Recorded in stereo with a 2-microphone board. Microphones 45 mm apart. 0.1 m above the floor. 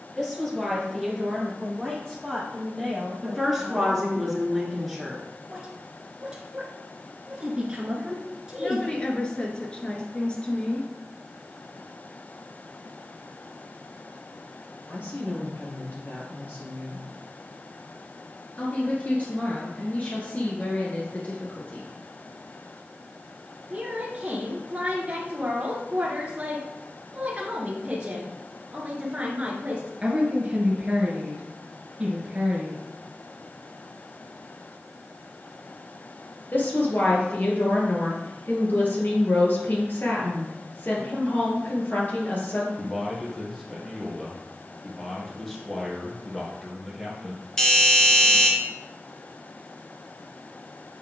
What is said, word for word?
This was why Theodore, a white spot in the veil. The first rising was in Lincolnshire. What? What? What, what had become of her? Nobody ever said such nice things to me. I see no impediment to that, Monseigneur. I'll be with you tomorrow, and we shall see wherein is the difficulty. Here I came, flying back to our old quarters like, like a homing pigeon, only to find my place. Everything can be parodied, even parody. This was why Theodora North, in glistening rose-pink satin, sent him home confronting a sudden goodbye to the Hispaniola, goodbye to the squire, the doctor, and the captain.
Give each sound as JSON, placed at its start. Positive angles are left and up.
{"t": 0.2, "sound": "a woman speaking", "side_deg": 10, "distance_m": 2.5}
{"t": 1.6, "sound": "a woman speaking", "side_deg": 15, "distance_m": 2.5}
{"t": 3.2, "sound": "a woman speaking", "side_deg": 0, "distance_m": 1.6}
{"t": 5.5, "sound": "a woman speaking", "side_deg": -20, "distance_m": 1.4}
{"t": 8.6, "sound": "a woman speaking", "side_deg": 25, "distance_m": 1.3}
{"t": 14.9, "sound": "a woman speaking", "side_deg": 55, "distance_m": 2.0}
{"t": 18.6, "sound": "a woman speaking", "side_deg": 35, "distance_m": 1.3}
{"t": 23.7, "sound": "a woman speaking", "side_deg": -25, "distance_m": 1.4}
{"t": 30.0, "sound": "a woman speaking", "side_deg": -25, "distance_m": 2.0}
{"t": 36.5, "sound": "a woman speaking", "side_deg": 50, "distance_m": 2.0}
{"t": 42.8, "sound": "a man speaking", "side_deg": 10, "distance_m": 2.5}
{"t": 47.6, "sound": "a doorbell", "side_deg": 20, "distance_m": 1.7}